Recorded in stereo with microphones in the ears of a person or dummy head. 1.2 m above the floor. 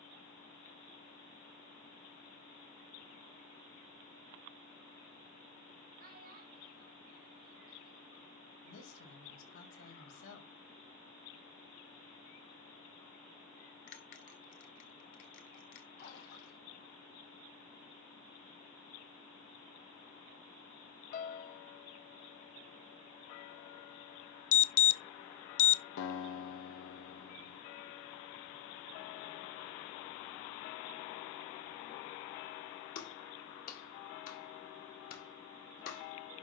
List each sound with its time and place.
6.0 s a child speaking: 50° right (ahead or behind), 5.5 m
8.6 s a woman speaking: 70° left (ahead or behind), 5.5 m
13.9 s a bell: 50° left (ahead or behind), 1.0 m
16.0 s a splash: 65° left (ahead or behind), 5.5 m
21.1 s a piano: 45° left (ahead or behind), 0.7 m
24.5 s an alarm: 35° left (ahead or behind), 1.0 m
26.0 s a guitar: 65° left (ahead or behind), 1.4 m
33.0 s a clap: 50° left (ahead or behind), 3 m